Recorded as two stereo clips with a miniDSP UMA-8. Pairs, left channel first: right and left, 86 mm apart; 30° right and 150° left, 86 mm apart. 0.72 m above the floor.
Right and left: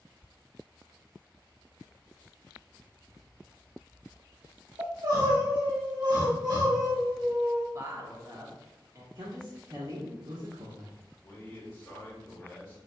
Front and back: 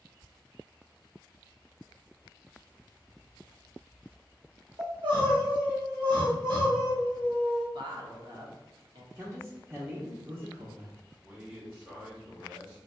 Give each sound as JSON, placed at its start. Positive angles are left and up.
{"t": 4.8, "sound": "crying", "azimuth_deg": 130, "distance_m": 1.1}
{"t": 7.8, "sound": "a woman speaking", "azimuth_deg": 140, "distance_m": 1.1}
{"t": 9.2, "sound": "a man speaking", "azimuth_deg": 105, "distance_m": 1.2}
{"t": 11.2, "sound": "a man speaking", "azimuth_deg": -145, "distance_m": 1.5}